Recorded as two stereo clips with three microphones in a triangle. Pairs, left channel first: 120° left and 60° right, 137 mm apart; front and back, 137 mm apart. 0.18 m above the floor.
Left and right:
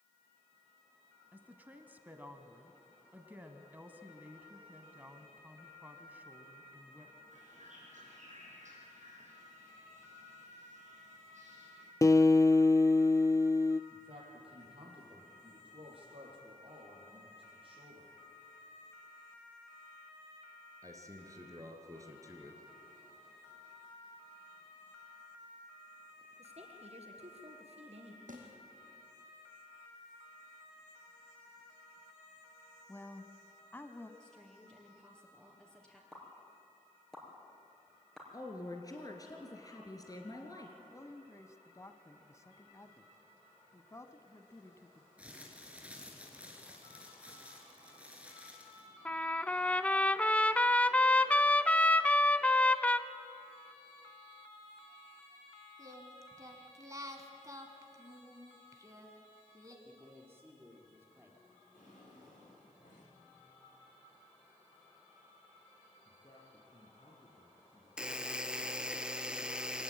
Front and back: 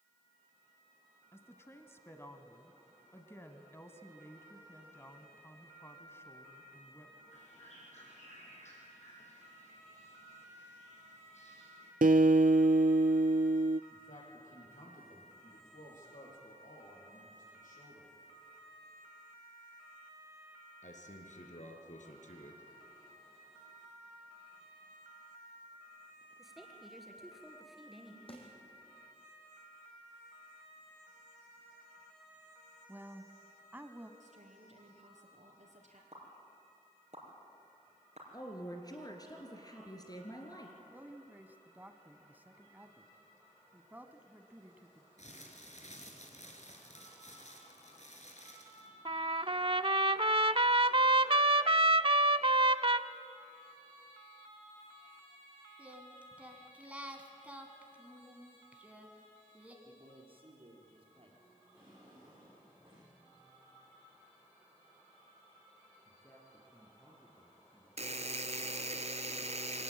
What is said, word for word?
As the train sped onward, again Elsie laid her head down upon her father's shoulder and wept. In fact, the king counted them, and the twelve studs were all on Elmo's shoulder. I seemed to draw closer to it. The snake feeders are too full to feed anything. Well, I will. Strange and impossible as such happen. Oh, Lord George, that was the happiest day of my life. William embraced the doctrine of the Second Advent and felt it her duty to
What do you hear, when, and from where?
1.3 s a woman speaking: 10° right, 1.2 m
7.3 s a bird: 35° right, 6 m
12.0 s a guitar: 175° right, 0.6 m
13.9 s a man speaking: 15° right, 7.5 m
20.8 s a man speaking: 5° left, 3 m
26.4 s a woman speaking: 90° right, 3.5 m
28.3 s a snare drum: 45° right, 4 m
32.9 s a woman speaking: 145° left, 1.1 m
34.2 s a woman speaking: 155° right, 4 m
36.1 s a pop: 155° right, 4 m
38.3 s a woman speaking: 60° left, 2.5 m
40.8 s a man speaking: 125° left, 1.0 m
45.2 s crumpling: 20° left, 3 m
49.0 s a trumpet: 165° right, 0.5 m
55.8 s singing: 105° right, 1.9 m
59.9 s a man speaking: 135° right, 4 m
61.7 s a drawer: 110° left, 8.5 m
66.0 s a man speaking: 70° left, 3.5 m
68.0 s a buzzer: 145° right, 0.9 m